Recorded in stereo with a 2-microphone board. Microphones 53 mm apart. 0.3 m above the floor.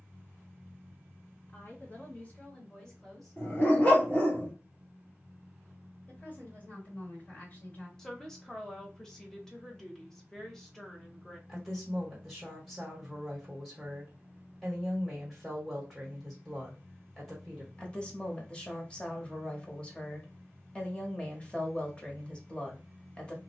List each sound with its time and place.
1.5 s a woman speaking: 45° left (ahead or behind), 1.6 m; by 3.4 s centre (ahead or behind), 1.3 m
3.4 s a dog barking: 35° left (ahead or behind), 1.8 m
6.1 s a woman speaking: 30° left (ahead or behind), 2.5 m
8.0 s a woman speaking: 10° left (ahead or behind), 0.8 m
11.5 s a woman speaking: centre (ahead or behind), 1.5 m
17.8 s a woman speaking: 20° left (ahead or behind), 1.0 m